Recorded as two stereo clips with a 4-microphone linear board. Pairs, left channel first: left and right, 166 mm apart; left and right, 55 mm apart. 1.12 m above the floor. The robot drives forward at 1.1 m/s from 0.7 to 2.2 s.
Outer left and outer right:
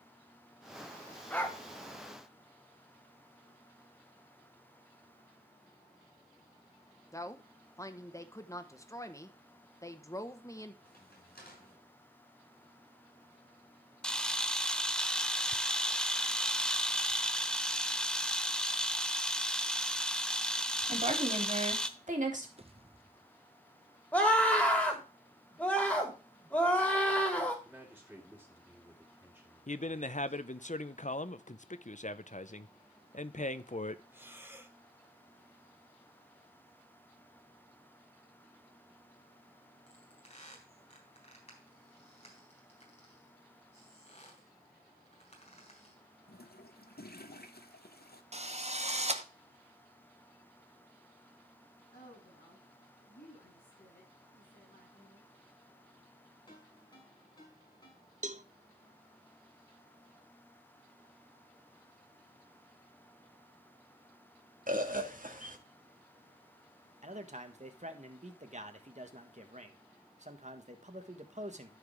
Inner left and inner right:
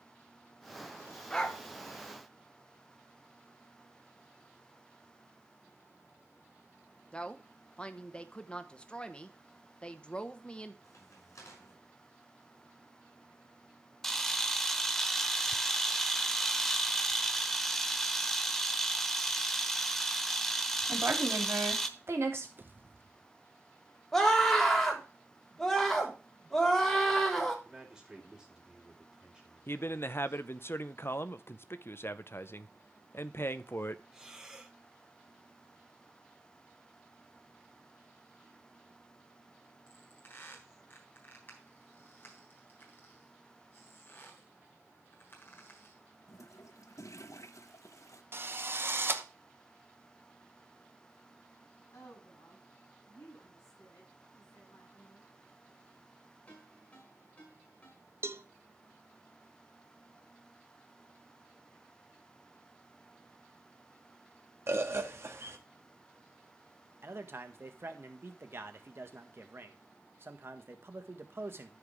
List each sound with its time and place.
1.3 s a dog barking: 10° left (ahead or behind), 1.4 m
7.1 s a woman speaking: 20° left (ahead or behind), 1.0 m
10.8 s a crack: 75° left (ahead or behind), 6 m
14.0 s a camera shutter: 5° left (ahead or behind), 0.9 m
20.9 s a woman speaking: 50° right (ahead or behind), 3 m
22.6 s a pop: 40° right (ahead or behind), 0.8 m
24.1 s a scream: 10° left (ahead or behind), 3.5 m
27.6 s a man speaking: 5° right (ahead or behind), 2.5 m
29.7 s a man speaking: 50° left (ahead or behind), 0.7 m
34.1 s breathing: 15° right (ahead or behind), 1.1 m
39.9 s a squeak: 40° left (ahead or behind), 3.5 m
46.3 s a toilet flushing: 75° left (ahead or behind), 0.8 m
48.3 s a drill: 40° right (ahead or behind), 0.9 m
51.9 s a woman speaking: 70° left (ahead or behind), 8 m
56.5 s a ringtone: 30° left (ahead or behind), 5 m
58.2 s a cowbell: 50° right (ahead or behind), 0.5 m
64.7 s a bird: 55° right (ahead or behind), 1.4 m
67.0 s a man speaking: 45° right (ahead or behind), 1.4 m